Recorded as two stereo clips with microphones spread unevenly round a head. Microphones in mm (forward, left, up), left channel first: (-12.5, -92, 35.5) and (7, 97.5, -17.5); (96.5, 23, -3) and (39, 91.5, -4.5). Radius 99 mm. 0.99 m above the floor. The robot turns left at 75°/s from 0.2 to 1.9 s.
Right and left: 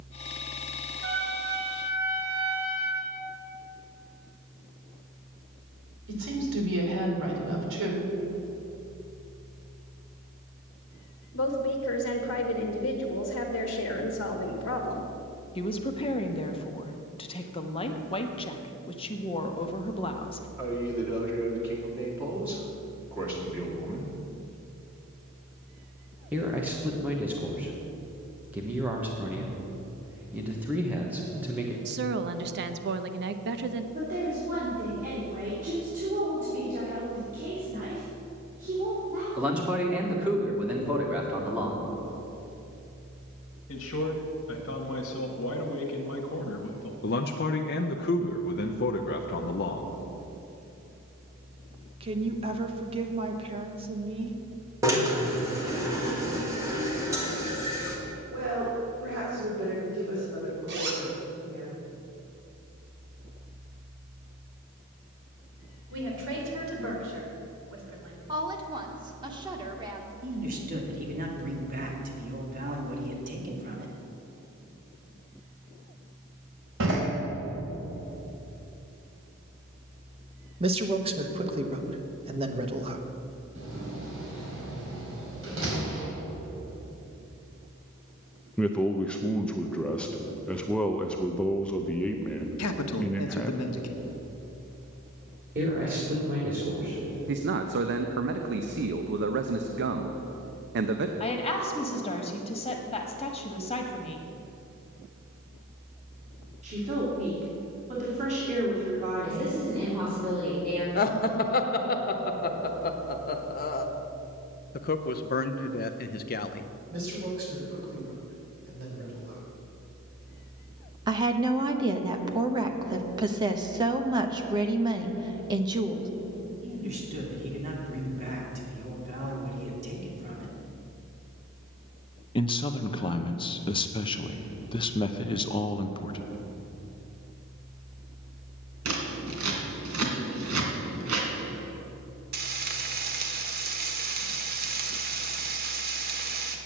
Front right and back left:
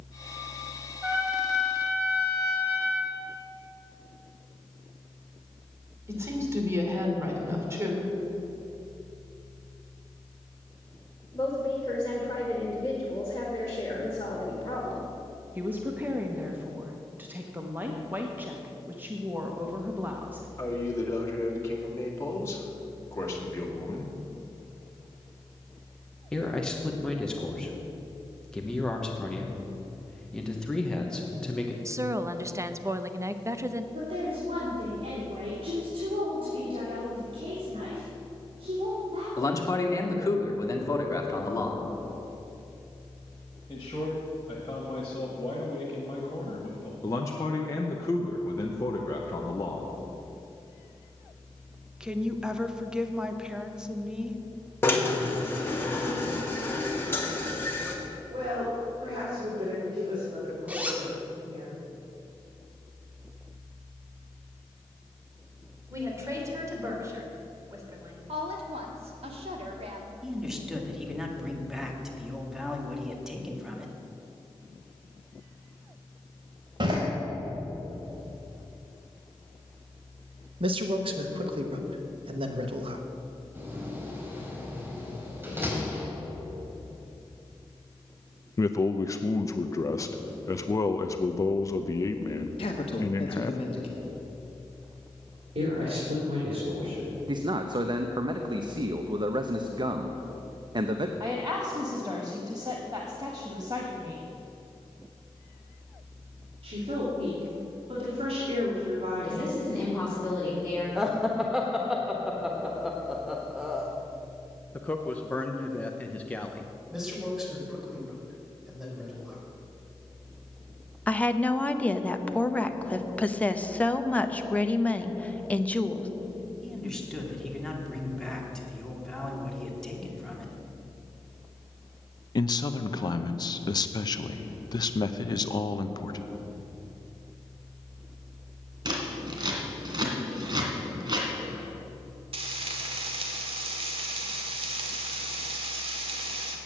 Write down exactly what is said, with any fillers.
It seems to be a handwriting of Chu. Both bakers and private individuals have their share in solving the problem. He was preparing, therefore, to take the light white jacket which she wore over her blouse. Are you the daughter of the King of Naples? Question of your woman. Here I split my discourse. Give me your arm, Sophronia, into three heads to make it. Cyril understands boiling an egg better than. But there's one thing anyway. Chu's too old to be dug out with a case knife. He won't laugh. The lunch party and the cougar were then photographed on the lawn. In short, I found myself wide awake in my corner with the. The lunch party and the cougar were then photographed on the lawn. Can you ever forgive my parents and me? Well, perhaps we'd better give us another quarter here. We have traced her to Berkshire, whispered Lane. All at once, a shudder ran. He understood that he could not bring back to the old valley what he had taken from it. Mister Wilksmith quickly wrote, and then read aloud. If all Ulrich's wounds were dressed, as well as were those of the ape-man. Capital, answered the mendicant. Here I split my discourse. These nuts are then hermetically sealed with a resinous gum, and the vet. I had asked Missus Darcy to set that statue aside for me. She felt weak, but the fresh air would provide. If this is an impossibility of air. The cook was burned to death in his galley. Mister Wilksmith quickly wrote, and then read aloud. I had no idea that poor Ratcliffe possessed so much ready money and jewels. He understood that he could not bring back to the old valley what he had taken from it. In southern climates, especially, this method is all important.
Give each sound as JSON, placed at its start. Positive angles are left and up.
{"t": 1.0, "sound": "a trumpet", "azimuth_deg": 75, "distance_m": 2.5}
{"t": 6.1, "sound": "a woman speaking", "azimuth_deg": 70, "distance_m": 3.0}
{"t": 11.3, "sound": "a woman speaking", "azimuth_deg": -110, "distance_m": 1.3}
{"t": 15.6, "sound": "a woman speaking", "azimuth_deg": -165, "distance_m": 0.9}
{"t": 20.6, "sound": "a man speaking", "azimuth_deg": 10, "distance_m": 2.5}
{"t": 26.3, "sound": "a man speaking", "azimuth_deg": 30, "distance_m": 1.1}
{"t": 31.9, "sound": "a woman speaking", "azimuth_deg": 75, "distance_m": 0.7}
{"t": 33.9, "sound": "a woman speaking", "azimuth_deg": 125, "distance_m": 3.5}
{"t": 39.4, "sound": "a man speaking", "azimuth_deg": 0, "distance_m": 2.0}
{"t": 43.7, "sound": "a man speaking", "azimuth_deg": -115, "distance_m": 1.3}
{"t": 47.0, "sound": "a man speaking", "azimuth_deg": -80, "distance_m": 0.7}
{"t": 52.0, "sound": "a woman speaking", "azimuth_deg": 50, "distance_m": 1.0}
{"t": 54.8, "sound": "a drill", "azimuth_deg": 15, "distance_m": 2.0}
{"t": 58.3, "sound": "a woman speaking", "azimuth_deg": 100, "distance_m": 3.0}
{"t": 60.7, "sound": "a zipper", "azimuth_deg": 55, "distance_m": 1.8}
{"t": 65.9, "sound": "a woman speaking", "azimuth_deg": 75, "distance_m": 3.0}
{"t": 68.3, "sound": "a woman speaking", "azimuth_deg": 150, "distance_m": 1.5}
{"t": 70.2, "sound": "a man speaking", "azimuth_deg": 45, "distance_m": 2.0}
{"t": 76.8, "sound": "a door slam", "azimuth_deg": 105, "distance_m": 3.0}
{"t": 80.6, "sound": "a man speaking", "azimuth_deg": 135, "distance_m": 1.0}
{"t": 83.5, "sound": "a door slam", "azimuth_deg": 65, "distance_m": 3.5}
{"t": 88.6, "sound": "a man speaking", "azimuth_deg": 0, "distance_m": 0.6}
{"t": 92.6, "sound": "a man speaking", "azimuth_deg": -90, "distance_m": 1.1}
{"t": 95.5, "sound": "a man speaking", "azimuth_deg": 130, "distance_m": 3.0}
{"t": 97.3, "sound": "a man speaking", "azimuth_deg": 95, "distance_m": 0.6}
{"t": 101.2, "sound": "a woman speaking", "azimuth_deg": -160, "distance_m": 1.2}
{"t": 106.6, "sound": "a woman speaking", "azimuth_deg": 130, "distance_m": 2.5}
{"t": 109.2, "sound": "a woman speaking", "azimuth_deg": 25, "distance_m": 3.0}
{"t": 111.0, "sound": "laughter", "azimuth_deg": -145, "distance_m": 1.0}
{"t": 114.7, "sound": "a man speaking", "azimuth_deg": -115, "distance_m": 0.6}
{"t": 116.9, "sound": "a man speaking", "azimuth_deg": 45, "distance_m": 4.5}
{"t": 121.1, "sound": "a woman speaking", "azimuth_deg": 25, "distance_m": 0.9}
{"t": 126.6, "sound": "a man speaking", "azimuth_deg": 35, "distance_m": 2.5}
{"t": 132.3, "sound": "a man speaking", "azimuth_deg": -25, "distance_m": 0.7}
{"t": 138.8, "sound": "scissors", "azimuth_deg": 95, "distance_m": 2.5}
{"t": 142.3, "sound": "frying", "azimuth_deg": 125, "distance_m": 1.5}